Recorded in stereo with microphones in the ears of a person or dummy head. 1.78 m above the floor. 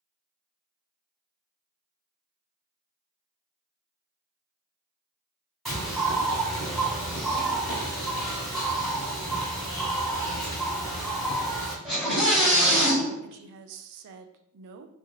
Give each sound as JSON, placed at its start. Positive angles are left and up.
{"t": 5.7, "sound": "a bird", "side_deg": 0, "distance_m": 1.9}
{"t": 11.8, "sound": "a scream", "side_deg": 0, "distance_m": 1.6}
{"t": 13.2, "sound": "a woman speaking", "side_deg": -60, "distance_m": 0.5}